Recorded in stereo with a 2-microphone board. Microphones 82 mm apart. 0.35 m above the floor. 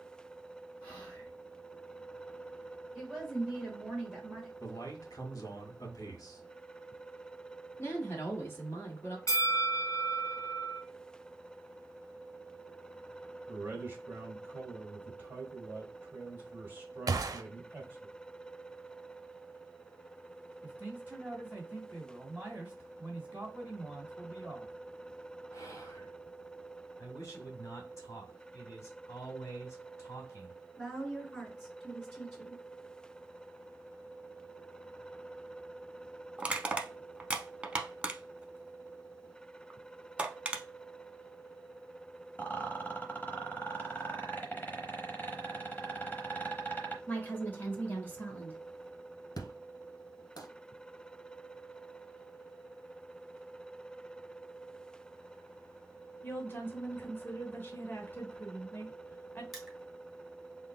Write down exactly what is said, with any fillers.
It was indeed a morning that might... The light comes on apace. Nan had always in mind what... The reddish-brown color with the tiger-like transverse stripes made an excellent. If things turn out as I think they will, Myers, when he's got what he wants, will be off. I wish it would not talk. It is always talking. Bow your hearts to his teaching. My cousin attends me down to Scotland. The old gentleman considered that she had acted prudently, and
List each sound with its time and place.
0.8 s whispering: 20° left (ahead or behind), 2 m
3.0 s a woman speaking: 5° right (ahead or behind), 1.2 m
4.6 s a man speaking: 50° left (ahead or behind), 1.8 m
7.8 s a woman speaking: 30° left (ahead or behind), 1.8 m
9.3 s a bell: 45° left (ahead or behind), 1.1 m
13.5 s a man speaking: 25° right (ahead or behind), 1.7 m
17.1 s a gunshot: 50° right (ahead or behind), 0.6 m
20.6 s a man speaking: 20° right (ahead or behind), 1.8 m
25.5 s whispering: 45° left (ahead or behind), 2 m
27.0 s a man speaking: 45° left (ahead or behind), 2.5 m
30.8 s a woman speaking: 10° left (ahead or behind), 1.9 m
36.4 s crushing: 15° right (ahead or behind), 0.5 m
42.4 s a rattle: 25° left (ahead or behind), 0.9 m
47.1 s a woman speaking: 25° left (ahead or behind), 1.5 m
49.4 s an explosion: 65° left (ahead or behind), 1.0 m
56.2 s a woman speaking: 30° left (ahead or behind), 0.9 m
59.5 s crushing: centre (ahead or behind), 1.3 m